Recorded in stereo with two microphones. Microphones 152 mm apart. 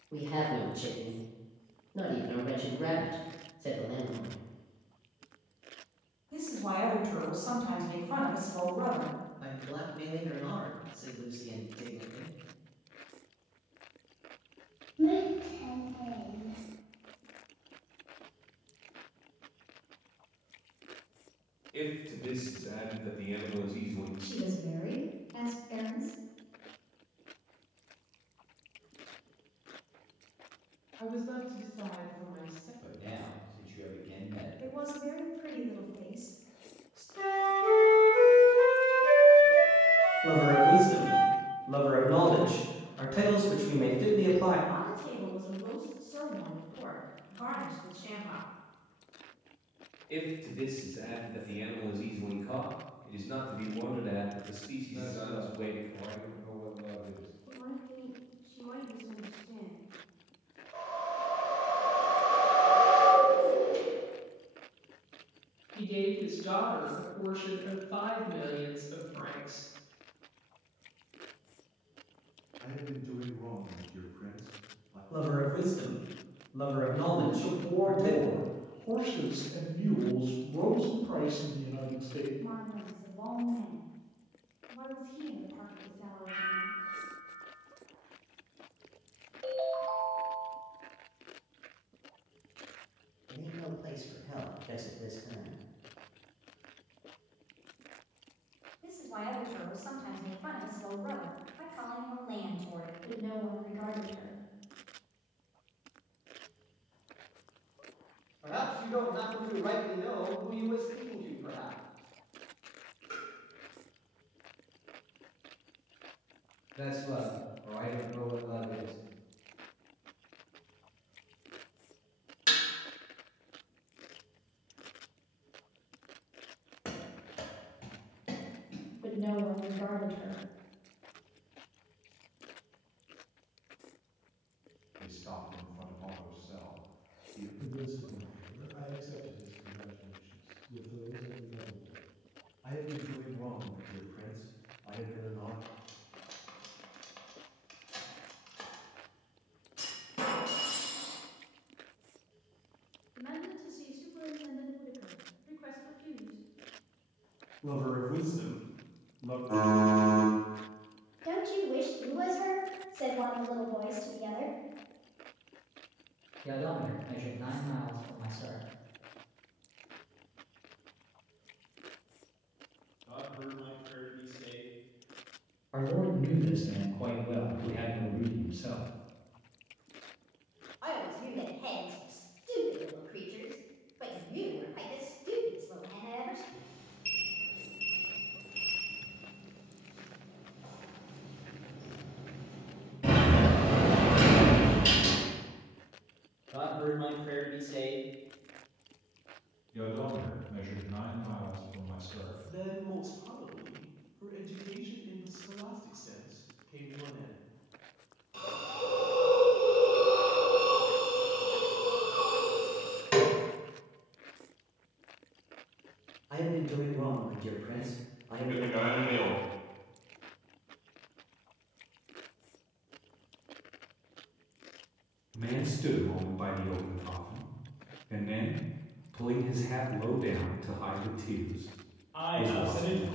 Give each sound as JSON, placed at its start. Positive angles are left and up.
{"t": 0.1, "sound": "a woman speaking", "side_deg": -15, "distance_m": 1.2}
{"t": 6.3, "sound": "a woman speaking", "side_deg": -35, "distance_m": 1.1}
{"t": 9.4, "sound": "a man speaking", "side_deg": -10, "distance_m": 1.2}
{"t": 15.0, "sound": "a child speaking", "side_deg": -45, "distance_m": 0.8}
{"t": 21.7, "sound": "a man speaking", "side_deg": 30, "distance_m": 1.4}
{"t": 24.2, "sound": "a woman speaking", "side_deg": 35, "distance_m": 1.1}
{"t": 31.0, "sound": "a woman speaking", "side_deg": -10, "distance_m": 0.9}
{"t": 32.8, "sound": "a man speaking", "side_deg": -40, "distance_m": 1.1}
{"t": 34.6, "sound": "a woman speaking", "side_deg": 0, "distance_m": 0.9}
{"t": 37.2, "sound": "a flute", "side_deg": 0, "distance_m": 1.1}
{"t": 40.2, "sound": "a man speaking", "side_deg": 10, "distance_m": 1.0}
{"t": 44.7, "sound": "a woman speaking", "side_deg": 35, "distance_m": 1.2}
{"t": 50.1, "sound": "a man speaking", "side_deg": 30, "distance_m": 1.6}
{"t": 54.9, "sound": "a man speaking", "side_deg": 15, "distance_m": 1.7}
{"t": 57.5, "sound": "a woman speaking", "side_deg": 15, "distance_m": 1.3}
{"t": 60.7, "sound": "a whoosh", "side_deg": 20, "distance_m": 1.6}
{"t": 65.8, "sound": "a woman speaking", "side_deg": 45, "distance_m": 1.5}
{"t": 72.6, "sound": "a man speaking", "side_deg": -15, "distance_m": 1.2}
{"t": 75.1, "sound": "a man speaking", "side_deg": 20, "distance_m": 0.9}
{"t": 77.1, "sound": "a man speaking", "side_deg": -35, "distance_m": 1.0}
{"t": 82.4, "sound": "a woman speaking", "side_deg": 40, "distance_m": 1.3}
{"t": 86.3, "sound": "a bell", "side_deg": 50, "distance_m": 1.2}
{"t": 89.4, "sound": "a ringtone", "side_deg": -25, "distance_m": 0.8}
{"t": 93.3, "sound": "a man speaking", "side_deg": -25, "distance_m": 1.1}
{"t": 98.8, "sound": "a woman speaking", "side_deg": 10, "distance_m": 1.5}
{"t": 103.0, "sound": "a woman speaking", "side_deg": 20, "distance_m": 1.7}
{"t": 108.4, "sound": "a man speaking", "side_deg": 10, "distance_m": 1.5}
{"t": 113.1, "sound": "tapping", "side_deg": 25, "distance_m": 1.5}
{"t": 116.8, "sound": "a man speaking", "side_deg": 25, "distance_m": 0.9}
{"t": 122.5, "sound": "a thud", "side_deg": 60, "distance_m": 0.9}
{"t": 126.8, "sound": "running footsteps", "side_deg": 15, "distance_m": 0.9}
{"t": 129.0, "sound": "a woman speaking", "side_deg": 15, "distance_m": 1.2}
{"t": 135.0, "sound": "a man speaking", "side_deg": 10, "distance_m": 1.1}
{"t": 137.6, "sound": "a man speaking", "side_deg": 55, "distance_m": 2.0}
{"t": 142.6, "sound": "a man speaking", "side_deg": 20, "distance_m": 1.7}
{"t": 145.7, "sound": "cutlery clinking", "side_deg": 5, "distance_m": 0.6}
{"t": 149.8, "sound": "a clunk", "side_deg": 50, "distance_m": 0.8}
{"t": 153.2, "sound": "a woman speaking", "side_deg": 15, "distance_m": 0.8}
{"t": 157.6, "sound": "a man speaking", "side_deg": 40, "distance_m": 1.6}
{"t": 159.5, "sound": "typing on a keyboard", "side_deg": -20, "distance_m": 1.1}
{"t": 161.2, "sound": "a woman speaking", "side_deg": -25, "distance_m": 1.1}
{"t": 166.4, "sound": "a man speaking", "side_deg": -15, "distance_m": 1.1}
{"t": 173.1, "sound": "a man speaking", "side_deg": 35, "distance_m": 2.0}
{"t": 175.7, "sound": "a man speaking", "side_deg": 10, "distance_m": 0.9}
{"t": 180.8, "sound": "a woman speaking", "side_deg": -15, "distance_m": 0.9}
{"t": 186.5, "sound": "a sliding door", "side_deg": 10, "distance_m": 0.6}
{"t": 193.0, "sound": "a sliding door", "side_deg": 65, "distance_m": 1.8}
{"t": 196.5, "sound": "a man speaking", "side_deg": -15, "distance_m": 1.1}
{"t": 199.7, "sound": "a man speaking", "side_deg": 0, "distance_m": 1.6}
{"t": 202.4, "sound": "a woman speaking", "side_deg": -20, "distance_m": 0.9}
{"t": 208.3, "sound": "a hiss", "side_deg": 70, "distance_m": 0.6}
{"t": 213.1, "sound": "a snare drum", "side_deg": 10, "distance_m": 0.8}
{"t": 216.3, "sound": "a man speaking", "side_deg": -20, "distance_m": 0.9}
{"t": 218.5, "sound": "a man speaking", "side_deg": -5, "distance_m": 1.0}
{"t": 225.3, "sound": "a man speaking", "side_deg": -10, "distance_m": 1.0}
{"t": 232.1, "sound": "a man speaking", "side_deg": 15, "distance_m": 0.9}